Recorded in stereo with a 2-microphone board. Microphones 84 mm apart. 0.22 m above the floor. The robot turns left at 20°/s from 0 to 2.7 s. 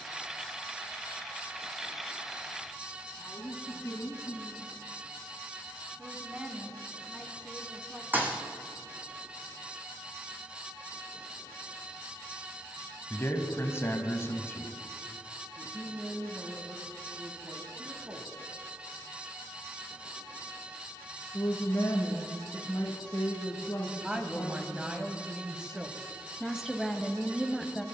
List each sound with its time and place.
3.2 s a woman speaking: 40° left (ahead or behind), 2.5 m
6.0 s a woman speaking: 15° right (ahead or behind), 1.5 m
8.1 s a thud: 20° right (ahead or behind), 2 m
13.1 s a man speaking: 30° left (ahead or behind), 1.6 m
15.6 s a woman speaking: 35° right (ahead or behind), 1.4 m
21.3 s a woman speaking: 30° left (ahead or behind), 2.5 m
24.0 s a woman speaking: 10° right (ahead or behind), 1.0 m
26.4 s a woman speaking: centre (ahead or behind), 1.0 m